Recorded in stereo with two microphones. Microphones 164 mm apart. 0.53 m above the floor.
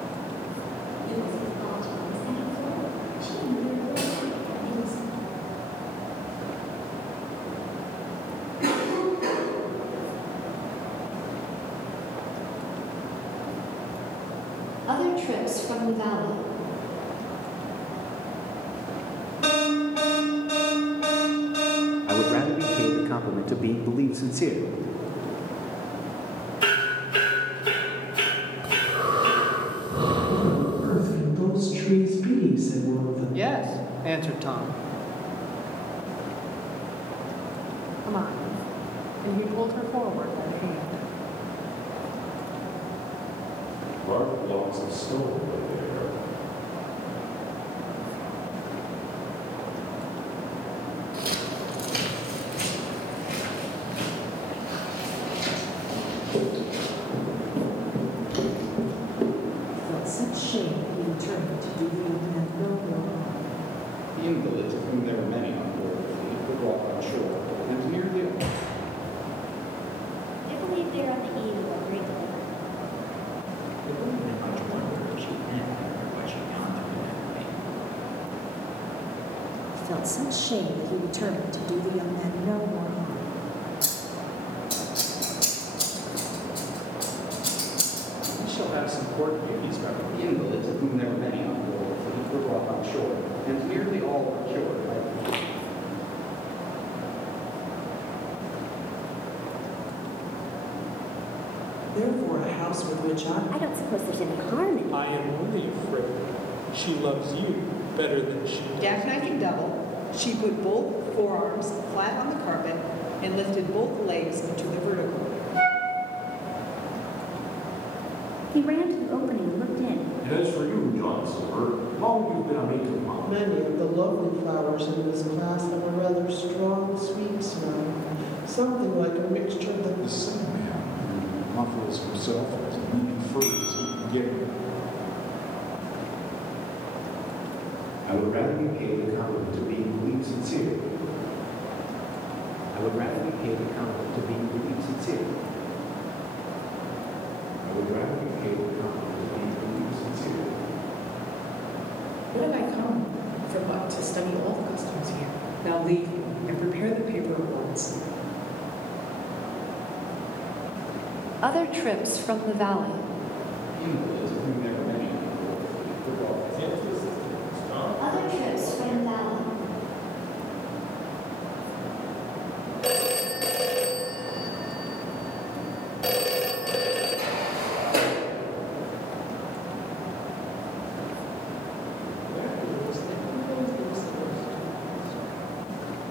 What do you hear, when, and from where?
1.0 s a woman speaking: 55° left (ahead or behind), 3.5 m
4.0 s a snare drum: 80° right, 2 m
8.6 s a cough: 65° right (ahead or behind), 4 m
14.9 s a woman speaking: 35° right (ahead or behind), 1.5 m
19.4 s an alarm: 40° left (ahead or behind), 1.9 m
22.1 s a man speaking: 15° left (ahead or behind), 0.7 m
26.6 s hammering: 30° left (ahead or behind), 1.4 m
28.6 s breathing: 30° right (ahead or behind), 0.8 m
30.3 s a woman speaking: 75° left (ahead or behind), 4 m
33.3 s a man speaking: 5° right (ahead or behind), 0.8 m
38.1 s a woman speaking: 25° right (ahead or behind), 0.9 m
44.0 s a man speaking: 70° left (ahead or behind), 3.5 m
51.1 s footsteps: 60° right (ahead or behind), 1.1 m; by 56.9 s 65° right (ahead or behind), 5 m
55.9 s running footsteps: 60° right (ahead or behind), 3.5 m; by 59.3 s 5° right (ahead or behind), 2.5 m
58.3 s boiling: 65° left (ahead or behind), 2.5 m
59.7 s a woman speaking: 15° left (ahead or behind), 1.1 m
64.2 s a man speaking: 45° right (ahead or behind), 1.1 m
68.4 s a gunshot: 45° right (ahead or behind), 3 m
70.5 s a woman speaking: 40° right (ahead or behind), 1.2 m
73.9 s a man speaking: 45° right (ahead or behind), 1.4 m
79.7 s a woman speaking: 20° right (ahead or behind), 0.9 m
83.8 s scissors: 35° left (ahead or behind), 2 m
88.4 s a man speaking: 30° right (ahead or behind), 1.2 m
90.1 s a man speaking: 5° right (ahead or behind), 1.6 m
95.1 s footsteps: 45° left (ahead or behind), 1.8 m
101.9 s a woman speaking: 40° left (ahead or behind), 1.8 m
103.5 s a woman speaking: 10° left (ahead or behind), 0.8 m
104.9 s a woman speaking: 30° right (ahead or behind), 0.9 m
108.8 s a woman speaking: 50° left (ahead or behind), 1.1 m
115.5 s a flute: 30° right (ahead or behind), 4 m
118.5 s a woman speaking: 15° right (ahead or behind), 1.2 m
120.2 s a man speaking: 20° left (ahead or behind), 1.9 m
123.2 s a woman speaking: 45° right (ahead or behind), 1.9 m
130.0 s a man speaking: 30° left (ahead or behind), 1.4 m
133.4 s a bell: 25° left (ahead or behind), 1.4 m
138.1 s a man speaking: 65° right (ahead or behind), 4.5 m
142.7 s a man speaking: 5° right (ahead or behind), 1.2 m
147.6 s a man speaking: 65° right (ahead or behind), 1.6 m
152.3 s a woman speaking: 65° right (ahead or behind), 1.7 m
155.6 s a woman speaking: 65° right (ahead or behind), 1.6 m
161.4 s a woman speaking: 10° right (ahead or behind), 0.9 m
163.7 s a man speaking: 60° left (ahead or behind), 3 m
166.4 s a man speaking: 50° right (ahead or behind), 3.5 m
168.0 s a woman speaking: 35° right (ahead or behind), 3.5 m
172.8 s a phone ringing: 5° left (ahead or behind), 0.9 m
177.2 s a sliding door: 65° right (ahead or behind), 4 m
182.3 s a woman speaking: 35° left (ahead or behind), 1.8 m